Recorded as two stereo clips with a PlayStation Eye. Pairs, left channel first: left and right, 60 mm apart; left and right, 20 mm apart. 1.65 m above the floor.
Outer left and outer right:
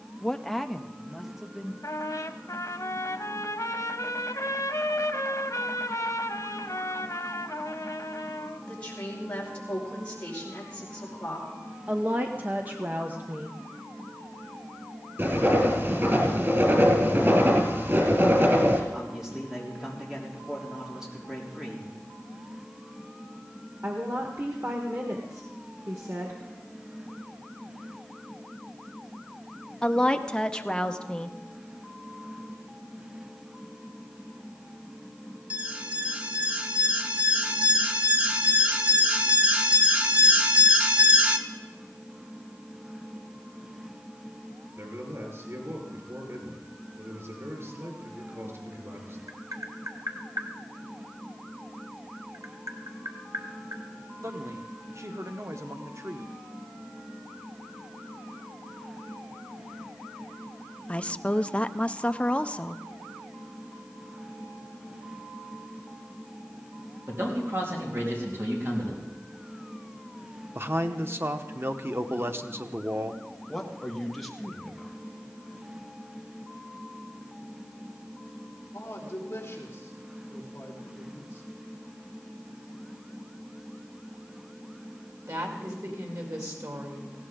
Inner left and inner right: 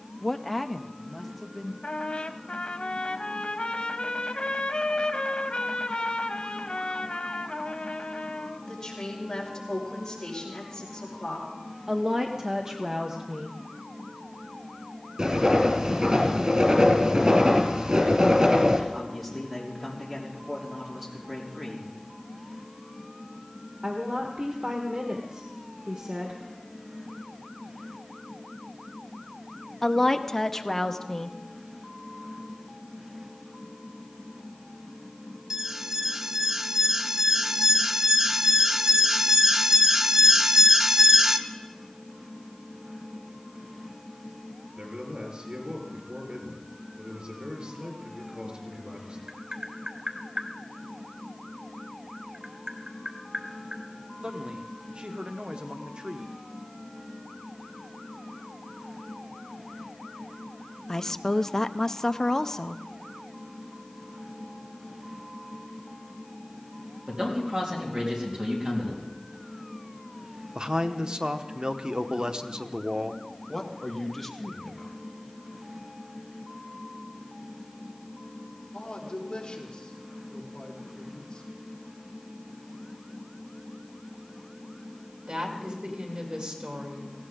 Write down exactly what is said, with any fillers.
What agony must have been... The train left Oakland Station at six o'clock. A light touch roused me. Obviously, they would come together before the Nautilus could break free. I will not be five minutes, he said. A light touch roused me. Nevertheless, he awoke before midnight, but it was a very slight thing that caused him to come out of sleep. Suddenly, she heard a noise among the trees. I suppose that must suffer also. But don't you cross any bridges until you come to them. Behind the soft, milky opalescence of the wall, what are you disputing about? Ah, delicious, replied the Prince. That is the end of this story.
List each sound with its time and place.
0.2 s a woman speaking: 10° left (ahead or behind), 0.5 m; by 1.7 s 5° right (ahead or behind), 1.9 m
1.8 s a trumpet: 60° left (ahead or behind), 0.7 m
8.7 s a woman speaking: 25° left (ahead or behind), 5 m
11.9 s a woman speaking: 30° right (ahead or behind), 0.9 m
15.2 s writing: 45° right (ahead or behind), 3.5 m
18.9 s a man speaking: 10° right (ahead or behind), 3.5 m
23.8 s a woman speaking: 50° right (ahead or behind), 1.4 m
29.8 s a woman speaking: 10° left (ahead or behind), 0.8 m
35.5 s an alarm: 25° right (ahead or behind), 0.7 m
44.8 s a man speaking: 55° right (ahead or behind), 4.5 m
49.3 s tapping: 70° right (ahead or behind), 1.3 m
54.2 s a man speaking: 55° right (ahead or behind), 1.0 m
60.9 s a woman speaking: 20° left (ahead or behind), 0.5 m
67.1 s a man speaking: 45° right (ahead or behind), 3.5 m
70.5 s a man speaking: 40° right (ahead or behind), 0.9 m
73.5 s a man speaking: centre (ahead or behind), 2.0 m
78.7 s a man speaking: 35° left (ahead or behind), 4 m
85.3 s a woman speaking: 65° right (ahead or behind), 3 m